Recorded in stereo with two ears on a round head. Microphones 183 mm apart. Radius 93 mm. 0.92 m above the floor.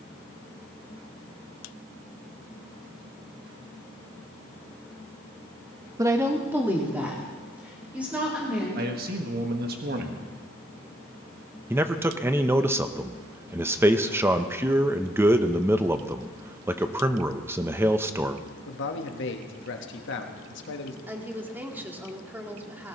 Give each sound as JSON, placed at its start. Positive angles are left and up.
{"t": 6.0, "sound": "a woman speaking", "side_deg": -15, "distance_m": 0.9}
{"t": 8.8, "sound": "a man speaking", "side_deg": -45, "distance_m": 1.5}
{"t": 11.7, "sound": "a man speaking", "side_deg": -10, "distance_m": 0.8}
{"t": 18.7, "sound": "a man speaking", "side_deg": 60, "distance_m": 1.3}
{"t": 21.1, "sound": "a woman speaking", "side_deg": -10, "distance_m": 1.6}